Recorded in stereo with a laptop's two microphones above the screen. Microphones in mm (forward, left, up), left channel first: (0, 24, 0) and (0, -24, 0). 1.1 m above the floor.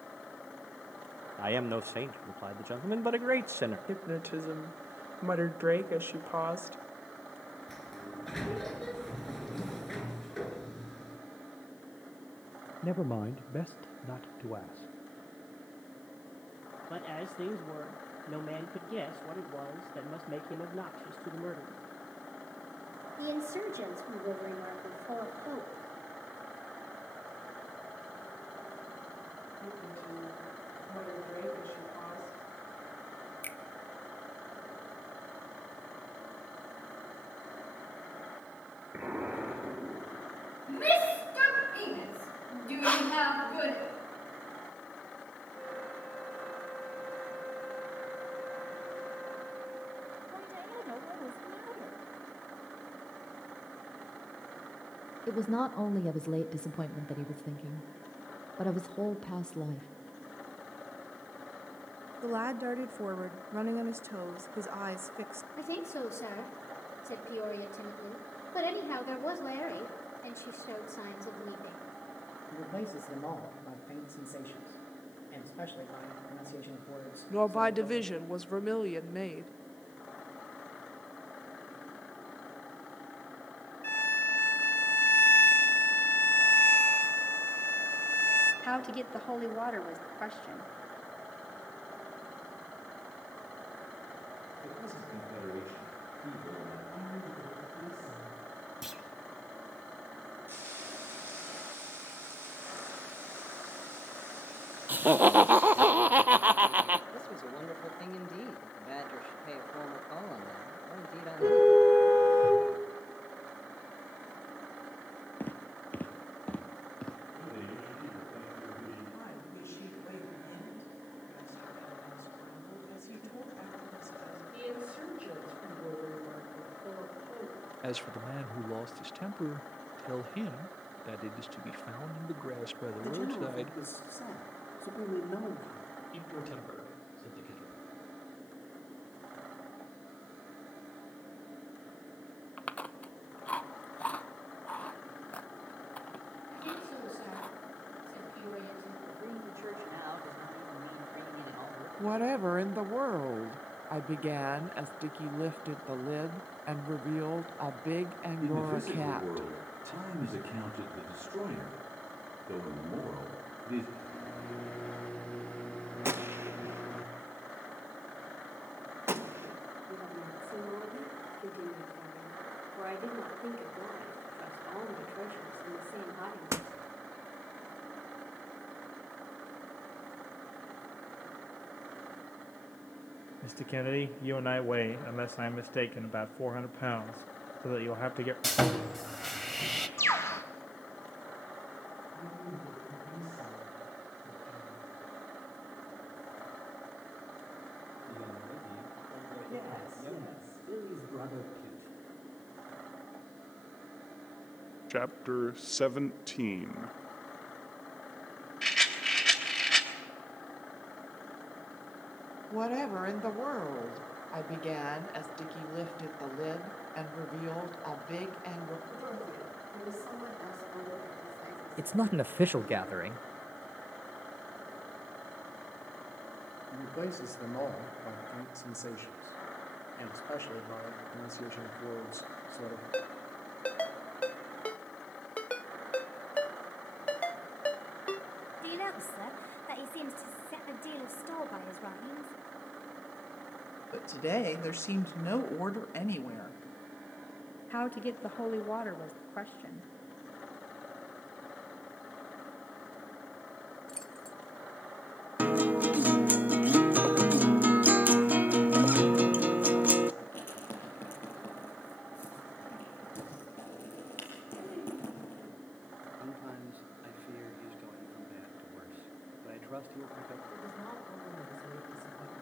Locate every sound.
1.4 s a man speaking: 60° right (ahead or behind), 0.7 m
3.9 s a woman speaking: 55° right (ahead or behind), 1.3 m
7.7 s a sliding door: 5° left (ahead or behind), 2.5 m
12.8 s a man speaking: 35° left (ahead or behind), 0.5 m
16.9 s a man speaking: 15° left (ahead or behind), 1.2 m
23.2 s a woman speaking: 75° right (ahead or behind), 2 m
29.6 s a woman speaking: 35° left (ahead or behind), 8.5 m
33.4 s a finger snap: 45° left (ahead or behind), 1.3 m
38.9 s an explosion: 40° right (ahead or behind), 3.5 m
40.7 s a shout: 35° left (ahead or behind), 6.5 m
42.8 s breathing: 30° left (ahead or behind), 1.1 m
45.5 s a flute: 10° right (ahead or behind), 2 m
50.3 s a woman speaking: 45° right (ahead or behind), 1.6 m
55.3 s a woman speaking: 15° left (ahead or behind), 0.7 m
62.2 s a woman speaking: 60° right (ahead or behind), 1.0 m
65.6 s a woman speaking: 70° left (ahead or behind), 3 m
72.5 s a man speaking: 50° left (ahead or behind), 1.4 m
77.3 s a woman speaking: 10° left (ahead or behind), 0.8 m
83.8 s a violin: 55° left (ahead or behind), 3 m
88.6 s a woman speaking: 15° left (ahead or behind), 2 m
94.6 s a man speaking: 75° right (ahead or behind), 9.5 m
96.9 s a woman speaking: 15° left (ahead or behind), 5 m
98.8 s a clunk: 5° right (ahead or behind), 1.2 m
100.5 s frying: 45° right (ahead or behind), 9.5 m
104.9 s laughter: 45° right (ahead or behind), 0.6 m
107.1 s a man speaking: 20° left (ahead or behind), 1.8 m
111.4 s a car horn: 85° right, 7 m
115.4 s footsteps: 45° left (ahead or behind), 1.4 m; by 117.2 s 20° left (ahead or behind), 2.5 m
117.3 s a man speaking: 5° right (ahead or behind), 8 m
119.1 s a woman speaking: 60° left (ahead or behind), 8.5 m
124.5 s a woman speaking: 25° right (ahead or behind), 4 m
127.8 s a man speaking: centre (ahead or behind), 0.5 m
133.0 s a man speaking: 55° left (ahead or behind), 3 m
136.1 s a man speaking: 20° left (ahead or behind), 3 m
142.6 s chewing: 30° left (ahead or behind), 0.7 m
146.5 s a woman speaking: 30° left (ahead or behind), 9.5 m
149.1 s a man speaking: 75° right (ahead or behind), 3 m
152.0 s a woman speaking: 40° right (ahead or behind), 0.6 m
158.4 s a man speaking: 70° right (ahead or behind), 3 m
163.9 s a microwave: 25° left (ahead or behind), 1.5 m
166.1 s a gunshot: 60° right (ahead or behind), 0.8 m
169.9 s a woman speaking: 45° right (ahead or behind), 3 m
176.5 s a door slam: 75° right (ahead or behind), 1.1 m
183.4 s a man speaking: 50° left (ahead or behind), 0.5 m
188.4 s sawing: centre (ahead or behind), 2.5 m
190.0 s a bird: 70° left (ahead or behind), 1.6 m
192.1 s a woman speaking: 15° left (ahead or behind), 8 m
198.1 s a man speaking: 55° right (ahead or behind), 2 m
199.5 s a man speaking: 85° right, 2.5 m
204.9 s a man speaking: 5° left (ahead or behind), 0.6 m
208.6 s a rattle: 5° left (ahead or behind), 3.5 m
212.5 s a woman speaking: 20° left (ahead or behind), 1.6 m
218.9 s a woman speaking: 70° right (ahead or behind), 8 m
221.8 s a man speaking: 45° right (ahead or behind), 0.6 m
226.7 s a man speaking: 75° left (ahead or behind), 2.5 m
232.9 s a ringtone: 30° left (ahead or behind), 0.9 m
238.6 s a woman speaking: 45° left (ahead or behind), 1.2 m
243.9 s a woman speaking: 60° left (ahead or behind), 1.3 m
247.7 s a woman speaking: 40° left (ahead or behind), 1.4 m
253.9 s keys jangling: 15° left (ahead or behind), 0.8 m
255.4 s a guitar: 35° right (ahead or behind), 0.7 m
260.2 s writing: 45° left (ahead or behind), 6 m
264.5 s a child speaking: 25° left (ahead or behind), 3.5 m
266.2 s a man speaking: 35° right (ahead or behind), 1.8 m
270.5 s a woman speaking: 20° left (ahead or behind), 3.5 m